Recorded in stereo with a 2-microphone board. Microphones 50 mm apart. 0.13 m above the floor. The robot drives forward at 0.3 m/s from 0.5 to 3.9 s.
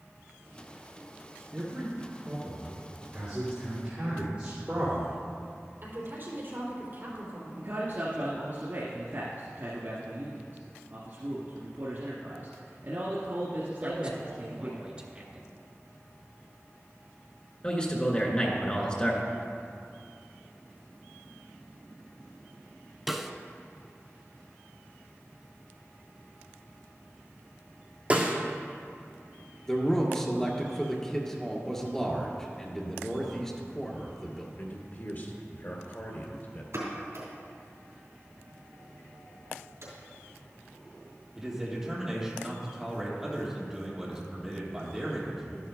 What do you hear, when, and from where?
1.5 s a man speaking: 30° right (ahead or behind), 2.5 m; by 5.1 s 25° right (ahead or behind), 3 m
5.8 s a woman speaking: 45° right (ahead or behind), 4 m
7.6 s a man speaking: 50° right (ahead or behind), 2.5 m
13.8 s a man speaking: 20° right (ahead or behind), 1.8 m
17.6 s a man speaking: 25° left (ahead or behind), 1.7 m
23.1 s a snare drum: 5° right (ahead or behind), 0.7 m
28.1 s a snare drum: 25° right (ahead or behind), 1.4 m
29.7 s a man speaking: 10° left (ahead or behind), 1.8 m
34.5 s a man speaking: 45° left (ahead or behind), 2.0 m
36.7 s a pop: 65° right (ahead or behind), 3.5 m
41.4 s a man speaking: 5° right (ahead or behind), 3 m